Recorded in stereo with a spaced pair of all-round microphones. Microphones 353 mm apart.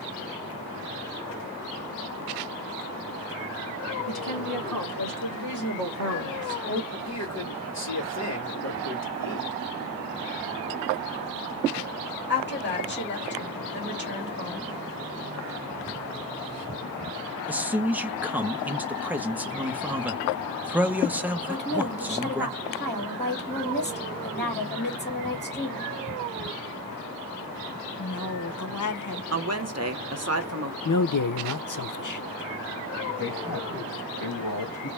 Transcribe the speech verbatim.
Which can be accomplished with reasonable hurdles. Well, Peter couldn't see a thing but good to eat. After that, she left him and returned home. As soon as you come into the presence of my father, throw yourself at once on the ground. A pile of light more mystic than that of a Midsummer Night's Dream. No, the lad had... On Wednesday, aside from a... No, dear, you're not selfish. They have it involved in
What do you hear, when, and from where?
4.1 s a woman speaking: 85° left, 1.7 m; by 6.8 s 35° left (ahead or behind), 2 m
6.9 s a man speaking: 45° left (ahead or behind), 1.8 m
12.3 s a woman speaking: 30° left (ahead or behind), 2 m
17.5 s a man speaking: 5° right (ahead or behind), 0.7 m
21.5 s a woman speaking: 30° left (ahead or behind), 2.5 m
28.0 s a woman speaking: 55° left (ahead or behind), 0.6 m
29.3 s a woman speaking: 45° right (ahead or behind), 0.7 m
30.9 s a man speaking: 55° left (ahead or behind), 0.6 m
33.2 s a man speaking: 80° left, 1.8 m